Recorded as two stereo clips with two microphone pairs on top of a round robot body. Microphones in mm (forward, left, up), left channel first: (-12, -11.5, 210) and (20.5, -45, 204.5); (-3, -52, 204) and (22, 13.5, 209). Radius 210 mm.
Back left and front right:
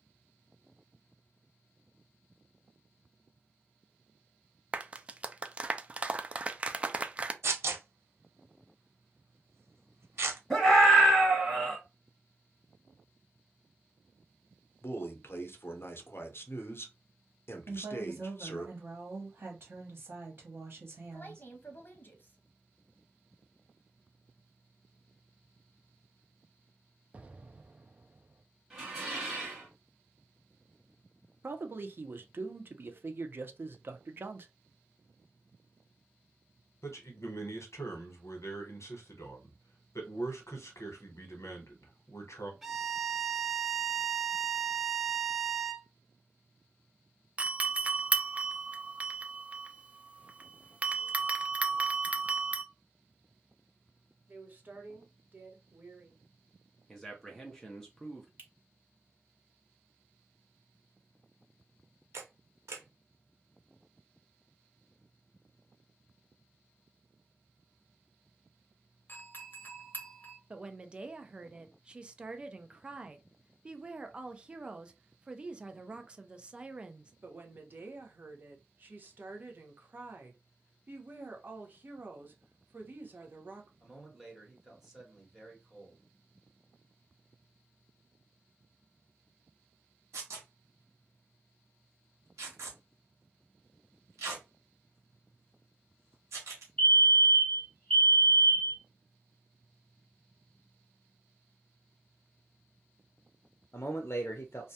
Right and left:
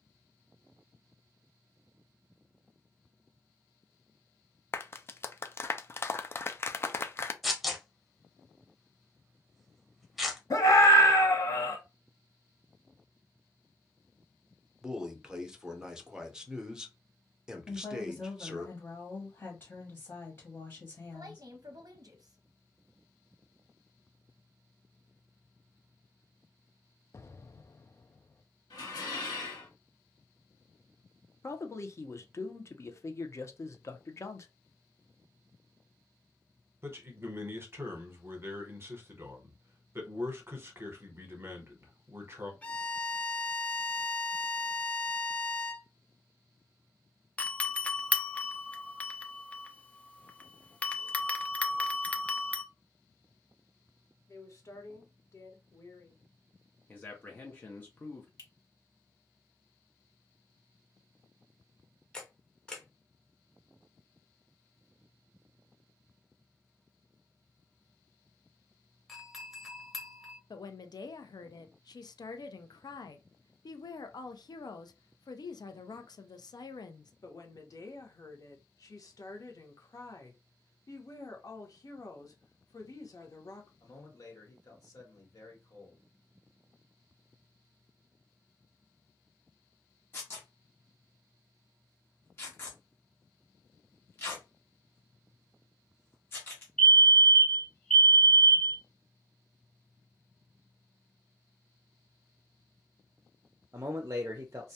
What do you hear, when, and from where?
4.7 s a clap: 85° right, 0.6 m
7.4 s tearing paper: 20° right, 0.8 m
10.5 s a scream: 140° right, 1.6 m
14.8 s a man speaking: 150° left, 0.9 m
17.7 s a woman speaking: 65° right, 1.2 m
21.1 s a woman speaking: 95° left, 0.7 m
27.1 s an explosion: 90° right, 0.7 m
28.7 s dishes clattering: 125° right, 1.4 m
31.4 s a man speaking: 70° right, 0.8 m
36.8 s a man speaking: 125° left, 0.9 m
42.6 s a violin: 100° right, 0.8 m
47.4 s a doorbell: 60° right, 0.7 m
54.3 s a woman speaking: 85° right, 1.3 m
56.9 s a man speaking: 140° right, 0.9 m
58.4 s a finger snap: 80° right, 1.4 m
62.1 s a camera shutter: 30° right, 0.7 m
69.1 s a doorbell: 165° left, 1.1 m
70.5 s a woman speaking: 110° right, 0.6 m
77.2 s a woman speaking: 85° right, 1.1 m
83.8 s a man speaking: 125° right, 1.5 m
90.1 s tearing paper: 50° right, 0.6 m
96.8 s a fire alarm: 175° right, 1.8 m
103.7 s a man speaking: 115° left, 0.6 m